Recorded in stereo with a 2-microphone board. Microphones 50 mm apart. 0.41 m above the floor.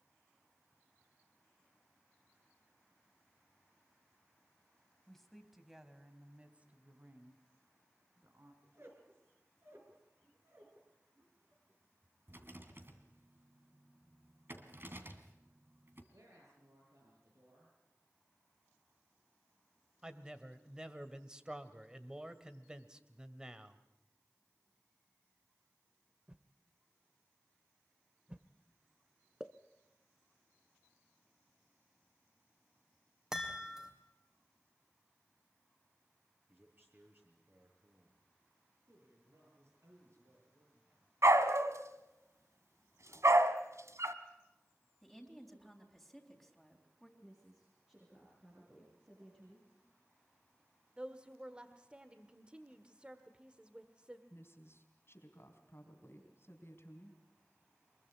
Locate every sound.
5.1 s a woman speaking: 10° left (ahead or behind), 2.5 m; by 8.5 s 50° right (ahead or behind), 4 m
8.6 s a squeak: 50° right (ahead or behind), 4.5 m
12.3 s a rattle: 45° right (ahead or behind), 2.5 m
16.1 s a woman speaking: 70° right (ahead or behind), 9 m
20.0 s a man speaking: 15° right (ahead or behind), 1.7 m
26.3 s a whoosh: 20° right (ahead or behind), 1.0 m
29.4 s a pop: 10° right (ahead or behind), 0.9 m
33.3 s a chime: 10° right (ahead or behind), 3 m
36.5 s a man speaking: 40° right (ahead or behind), 6.5 m
38.9 s a man speaking: 65° right (ahead or behind), 9.5 m
41.2 s a dog barking: 70° right (ahead or behind), 1.3 m
45.0 s a woman speaking: centre (ahead or behind), 3.5 m
47.2 s a woman speaking: 15° right (ahead or behind), 7.5 m
51.0 s a woman speaking: 20° right (ahead or behind), 1.4 m
54.3 s a woman speaking: 50° left (ahead or behind), 4 m